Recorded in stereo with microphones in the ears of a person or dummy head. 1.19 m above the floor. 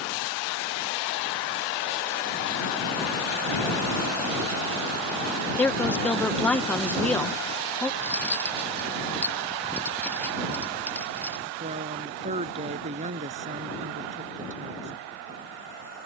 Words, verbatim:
There goes Gilbert Blythe on his wheel. Oh. Well, on the third day, the youngest son undertook the task.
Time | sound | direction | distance
5.6 | a woman speaking | 10° left (ahead or behind) | ?
8.0 | cutlery clinking | 5° left (ahead or behind) | ?
11.6 | a woman speaking | 40° right (ahead or behind) | ?